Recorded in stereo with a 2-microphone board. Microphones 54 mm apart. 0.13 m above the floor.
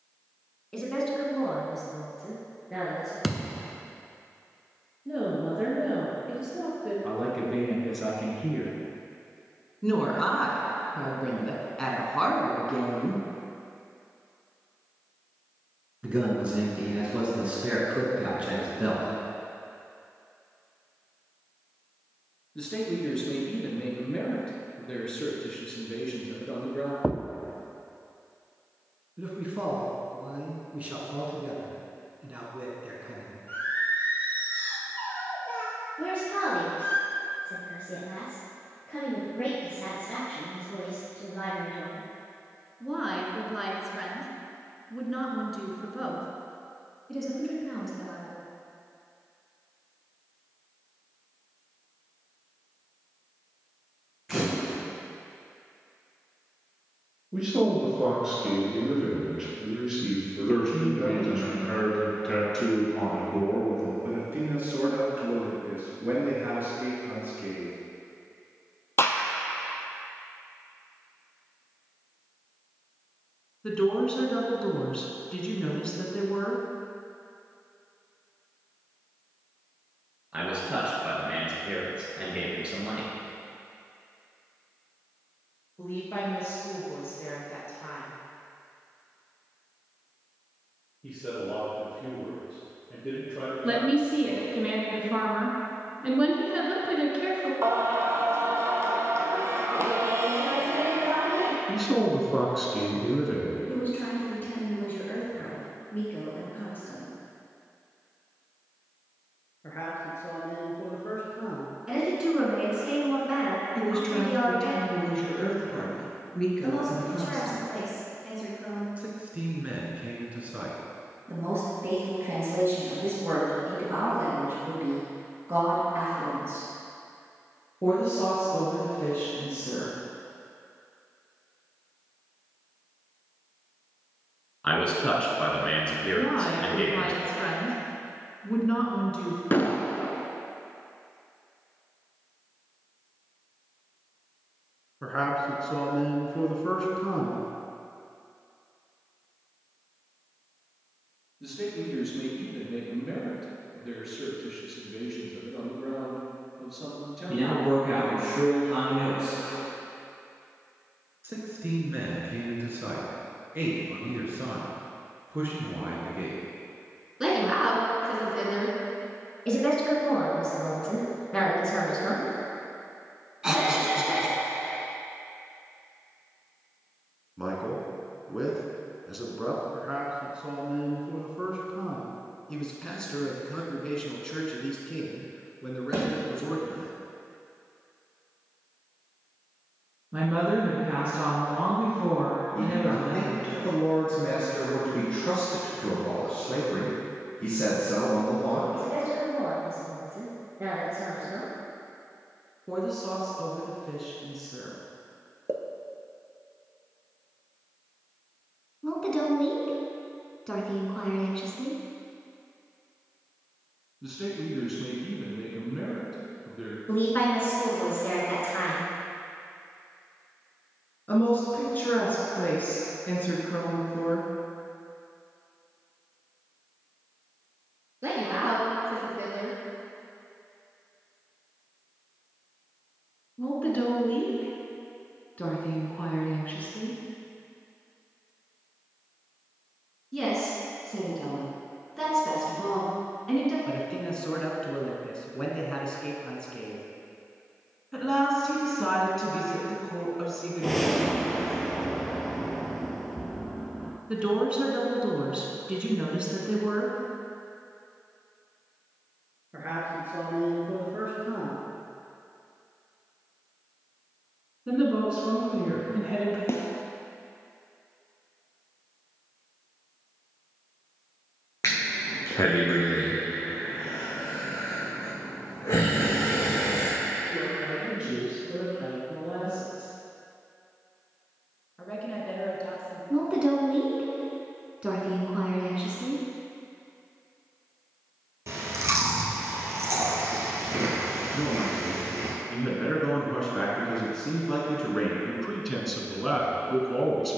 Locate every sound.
0.7 s a woman speaking: 15° left (ahead or behind), 1.2 m; by 3.1 s 5° right (ahead or behind), 2.5 m
3.2 s a thud: centre (ahead or behind), 0.8 m
5.0 s a woman speaking: 15° right (ahead or behind), 2.5 m
7.0 s a man speaking: centre (ahead or behind), 1.6 m
9.8 s a woman speaking: 10° left (ahead or behind), 1.1 m
16.0 s a man speaking: 25° right (ahead or behind), 1.7 m
22.6 s a man speaking: 15° left (ahead or behind), 1.7 m
27.0 s a thud: 15° right (ahead or behind), 0.7 m
29.2 s a man speaking: 30° right (ahead or behind), 1.3 m
33.5 s singing: 40° left (ahead or behind), 1.3 m
36.0 s a woman speaking: 25° left (ahead or behind), 1.9 m
42.8 s a woman speaking: 5° right (ahead or behind), 1.3 m
47.1 s a woman speaking: centre (ahead or behind), 1.8 m
54.3 s a camera shutter: 5° left (ahead or behind), 2 m
57.3 s a man speaking: 10° right (ahead or behind), 2.5 m
60.5 s a man speaking: 10° left (ahead or behind), 2.0 m
64.0 s a man speaking: 40° right (ahead or behind), 2 m
69.0 s a gunshot: 50° left (ahead or behind), 0.6 m
73.6 s a woman speaking: 20° left (ahead or behind), 1.1 m
80.3 s a man speaking: 20° right (ahead or behind), 2 m
85.8 s a woman speaking: 50° left (ahead or behind), 2 m
91.0 s a man speaking: 15° left (ahead or behind), 2.5 m
93.6 s a woman speaking: 25° right (ahead or behind), 1.3 m
97.6 s singing: 60° right (ahead or behind), 0.7 m
101.7 s a man speaking: centre (ahead or behind), 1.1 m
103.7 s a woman speaking: 40° left (ahead or behind), 2.5 m
109.6 s a man speaking: 50° left (ahead or behind), 1.6 m
111.9 s a woman speaking: 15° right (ahead or behind), 1.5 m
113.8 s a woman speaking: 10° left (ahead or behind), 2.0 m
116.6 s a woman speaking: centre (ahead or behind), 1.7 m
119.0 s a man speaking: 30° right (ahead or behind), 1.3 m
121.3 s a woman speaking: 55° right (ahead or behind), 2.5 m
127.8 s a woman speaking: 55° left (ahead or behind), 1.8 m
134.6 s a man speaking: 20° left (ahead or behind), 1.3 m
136.1 s a woman speaking: 20° left (ahead or behind), 1.1 m
139.5 s an explosion: 40° left (ahead or behind), 0.5 m
145.0 s a man speaking: 10° left (ahead or behind), 1.1 m
151.4 s a man speaking: centre (ahead or behind), 2.5 m
157.3 s a man speaking: 20° right (ahead or behind), 1.7 m
161.2 s a man speaking: 45° right (ahead or behind), 1.5 m
167.2 s a woman speaking: 15° right (ahead or behind), 2 m
169.4 s a woman speaking: 15° left (ahead or behind), 1.8 m
173.4 s a cough: 15° right (ahead or behind), 1.2 m
177.4 s a man speaking: centre (ahead or behind), 1.1 m
179.7 s a man speaking: 20° right (ahead or behind), 1.0 m
182.5 s a man speaking: 15° left (ahead or behind), 1.1 m
185.9 s a thud: 70° right (ahead or behind), 2.5 m
190.1 s a woman speaking: 30° right (ahead or behind), 1.2 m
192.6 s a man speaking: 25° left (ahead or behind), 1.7 m
198.7 s a woman speaking: 40° right (ahead or behind), 2 m
202.7 s a woman speaking: centre (ahead or behind), 1.1 m
205.5 s a pop: 65° right (ahead or behind), 0.6 m
208.8 s a woman speaking: 15° left (ahead or behind), 1.1 m
214.0 s a man speaking: 5° right (ahead or behind), 1.2 m
216.9 s a woman speaking: 45° left (ahead or behind), 2 m
221.1 s a woman speaking: 40° left (ahead or behind), 1.6 m
228.0 s a woman speaking: 60° right (ahead or behind), 2.5 m
233.4 s a woman speaking: 35° left (ahead or behind), 1.3 m
240.1 s a woman speaking: 5° left (ahead or behind), 1.8 m
243.7 s a man speaking: 20° left (ahead or behind), 1.2 m
247.9 s a woman speaking: 5° left (ahead or behind), 1.7 m
250.6 s a whoosh: centre (ahead or behind), 0.6 m
254.1 s a woman speaking: 20° right (ahead or behind), 1.1 m
259.5 s a man speaking: 40° right (ahead or behind), 1.9 m
264.7 s a woman speaking: 20° right (ahead or behind), 1.3 m
266.5 s a snare drum: 55° left (ahead or behind), 0.6 m
271.6 s breathing: 85° left, 1.8 m
277.3 s a woman speaking: 20° right (ahead or behind), 2 m
281.8 s a woman speaking: 25° left (ahead or behind), 1.7 m
283.1 s a woman speaking: 20° right (ahead or behind), 1.1 m
288.5 s chewing: 60° right (ahead or behind), 1.4 m
291.3 s a man speaking: 15° left (ahead or behind), 1.3 m
295.2 s a man speaking: 5° left (ahead or behind), 1.1 m